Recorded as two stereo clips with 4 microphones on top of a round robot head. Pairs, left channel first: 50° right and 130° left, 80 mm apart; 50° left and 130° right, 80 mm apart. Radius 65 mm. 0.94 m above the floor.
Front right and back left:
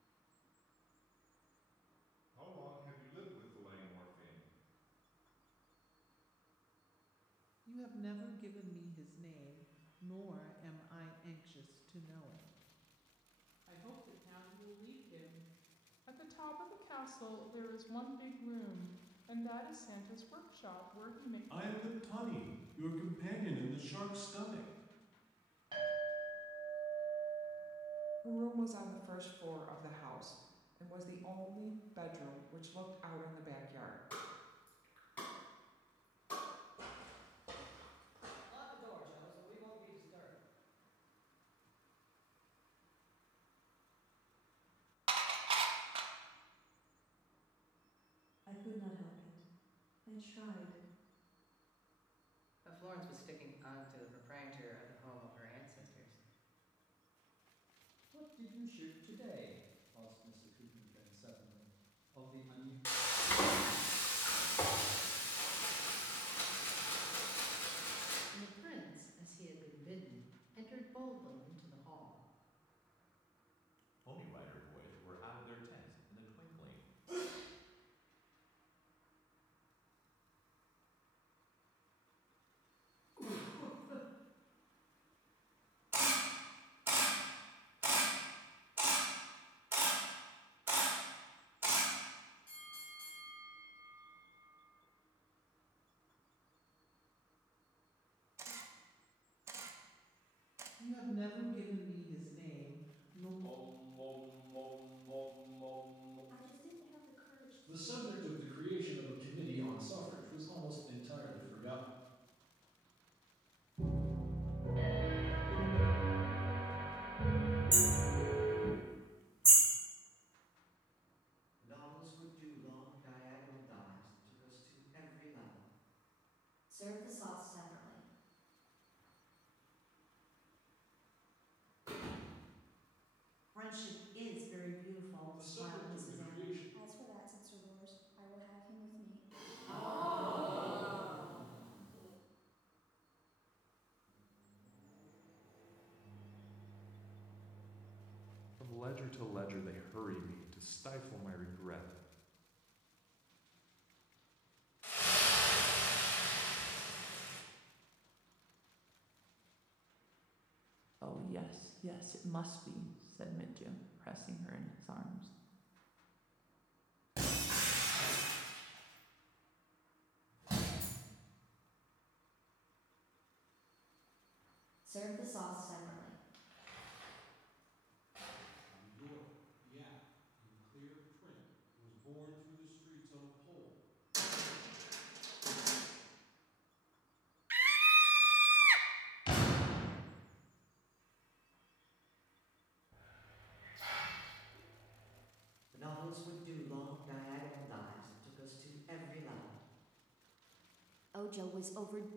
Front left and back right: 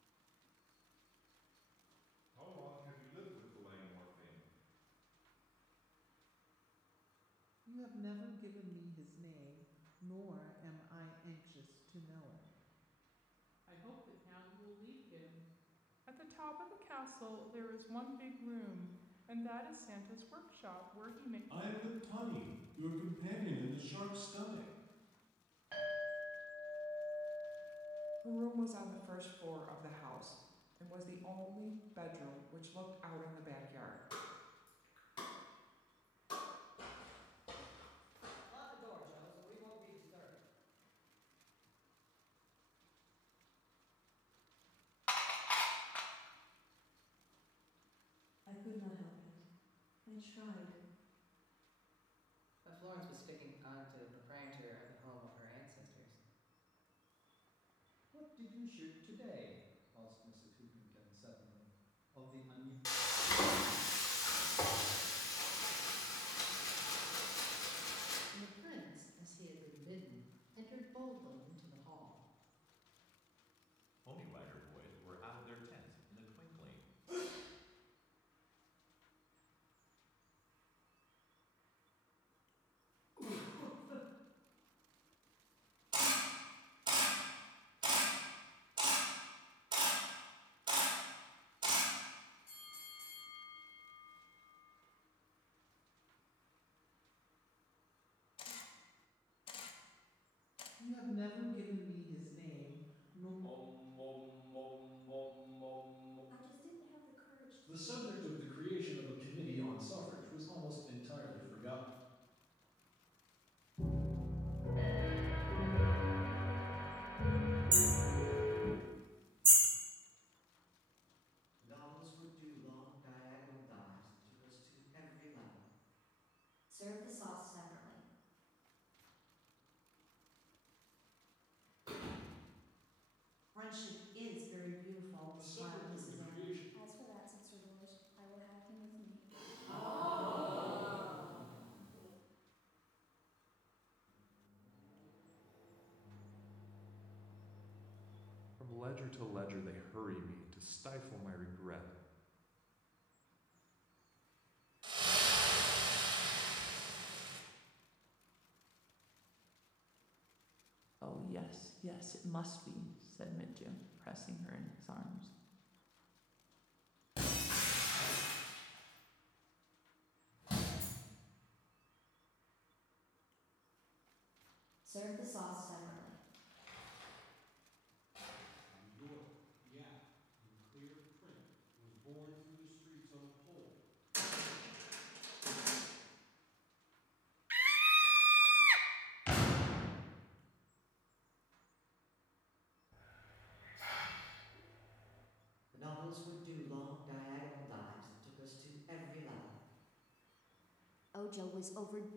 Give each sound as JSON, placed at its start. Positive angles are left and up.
{"t": 2.3, "sound": "a man speaking", "azimuth_deg": 150, "distance_m": 3.5}
{"t": 7.7, "sound": "a woman speaking", "azimuth_deg": -145, "distance_m": 0.6}
{"t": 13.7, "sound": "a woman speaking", "azimuth_deg": 175, "distance_m": 1.3}
{"t": 16.1, "sound": "a woman speaking", "azimuth_deg": -65, "distance_m": 0.7}
{"t": 21.5, "sound": "a man speaking", "azimuth_deg": -145, "distance_m": 1.6}
{"t": 25.7, "sound": "a clink", "azimuth_deg": 160, "distance_m": 2.5}
{"t": 28.2, "sound": "a woman speaking", "azimuth_deg": 175, "distance_m": 1.1}
{"t": 34.1, "sound": "a pop", "azimuth_deg": 20, "distance_m": 2.5}
{"t": 36.8, "sound": "footsteps", "azimuth_deg": 70, "distance_m": 2.0}
{"t": 38.5, "sound": "a man speaking", "azimuth_deg": 115, "distance_m": 2.5}
{"t": 45.1, "sound": "dishes clattering", "azimuth_deg": 125, "distance_m": 0.6}
{"t": 48.5, "sound": "a woman speaking", "azimuth_deg": 40, "distance_m": 1.3}
{"t": 52.6, "sound": "a man speaking", "azimuth_deg": -150, "distance_m": 1.2}
{"t": 58.1, "sound": "a man speaking", "azimuth_deg": 170, "distance_m": 1.1}
{"t": 62.9, "sound": "frying", "azimuth_deg": 10, "distance_m": 1.3}
{"t": 68.3, "sound": "a woman speaking", "azimuth_deg": -160, "distance_m": 1.5}
{"t": 74.0, "sound": "a man speaking", "azimuth_deg": 0, "distance_m": 1.4}
{"t": 77.1, "sound": "a sneeze", "azimuth_deg": 180, "distance_m": 3.0}
{"t": 83.2, "sound": "a giggle", "azimuth_deg": 15, "distance_m": 3.5}
{"t": 85.9, "sound": "a camera shutter", "azimuth_deg": -165, "distance_m": 0.9}
{"t": 92.5, "sound": "a bell", "azimuth_deg": 15, "distance_m": 3.5}
{"t": 98.4, "sound": "a camera shutter", "azimuth_deg": 70, "distance_m": 0.5}
{"t": 100.8, "sound": "a woman speaking", "azimuth_deg": 45, "distance_m": 2.0}
{"t": 103.4, "sound": "singing", "azimuth_deg": 15, "distance_m": 3.0}
{"t": 106.3, "sound": "a woman speaking", "azimuth_deg": 30, "distance_m": 2.0}
{"t": 107.7, "sound": "a man speaking", "azimuth_deg": 145, "distance_m": 2.0}
{"t": 113.8, "sound": "a piano", "azimuth_deg": 105, "distance_m": 2.5}
{"t": 117.7, "sound": "hammering", "azimuth_deg": -160, "distance_m": 3.5}
{"t": 121.6, "sound": "a man speaking", "azimuth_deg": 20, "distance_m": 3.0}
{"t": 126.7, "sound": "a woman speaking", "azimuth_deg": 170, "distance_m": 3.0}
{"t": 131.9, "sound": "a thud", "azimuth_deg": -175, "distance_m": 2.0}
{"t": 133.6, "sound": "a woman speaking", "azimuth_deg": -170, "distance_m": 1.7}
{"t": 135.3, "sound": "a man speaking", "azimuth_deg": 30, "distance_m": 3.0}
{"t": 136.7, "sound": "a woman speaking", "azimuth_deg": 100, "distance_m": 1.4}
{"t": 139.3, "sound": "a gasp", "azimuth_deg": -145, "distance_m": 1.8}
{"t": 144.1, "sound": "a microwave", "azimuth_deg": 65, "distance_m": 1.4}
{"t": 148.6, "sound": "a man speaking", "azimuth_deg": -90, "distance_m": 0.7}
{"t": 154.8, "sound": "a splash", "azimuth_deg": -120, "distance_m": 0.8}
{"t": 161.0, "sound": "a woman speaking", "azimuth_deg": 105, "distance_m": 0.6}
{"t": 167.2, "sound": "breaking glass", "azimuth_deg": 75, "distance_m": 2.0}
{"t": 170.8, "sound": "a dropped coin", "azimuth_deg": 0, "distance_m": 2.5}
{"t": 174.8, "sound": "a woman speaking", "azimuth_deg": -165, "distance_m": 1.0}
{"t": 176.3, "sound": "crumpling", "azimuth_deg": 60, "distance_m": 1.5}
{"t": 178.7, "sound": "a man speaking", "azimuth_deg": 160, "distance_m": 3.5}
{"t": 184.1, "sound": "a cupboard door", "azimuth_deg": 170, "distance_m": 0.7}
{"t": 187.5, "sound": "a scream", "azimuth_deg": 180, "distance_m": 0.5}
{"t": 189.3, "sound": "an explosion", "azimuth_deg": -15, "distance_m": 1.0}
{"t": 192.9, "sound": "a hiss", "azimuth_deg": 105, "distance_m": 0.8}
{"t": 195.7, "sound": "a man speaking", "azimuth_deg": -170, "distance_m": 2.0}
{"t": 201.1, "sound": "a woman speaking", "azimuth_deg": 85, "distance_m": 0.7}